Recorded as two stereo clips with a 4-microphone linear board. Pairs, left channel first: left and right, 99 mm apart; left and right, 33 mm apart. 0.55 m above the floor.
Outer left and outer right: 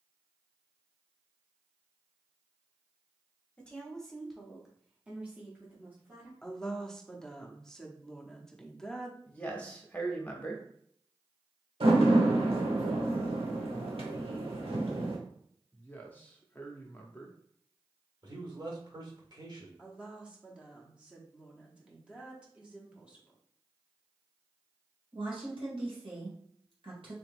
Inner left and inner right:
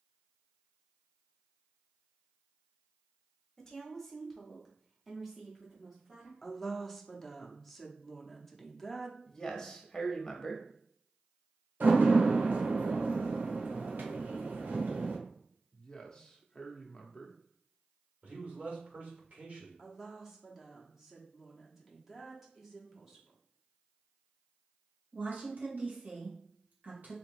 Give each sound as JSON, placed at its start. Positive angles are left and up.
{"t": 3.6, "sound": "a woman speaking", "side_deg": 10, "distance_m": 1.2}
{"t": 6.4, "sound": "a woman speaking", "side_deg": 5, "distance_m": 0.7}
{"t": 9.3, "sound": "a man speaking", "side_deg": 15, "distance_m": 1.0}
{"t": 11.8, "sound": "a door slam", "side_deg": -70, "distance_m": 1.0}
{"t": 15.7, "sound": "a man speaking", "side_deg": 20, "distance_m": 0.6}
{"t": 18.2, "sound": "a man speaking", "side_deg": -45, "distance_m": 1.8}
{"t": 19.8, "sound": "a woman speaking", "side_deg": -10, "distance_m": 1.0}
{"t": 25.1, "sound": "a woman speaking", "side_deg": -70, "distance_m": 1.9}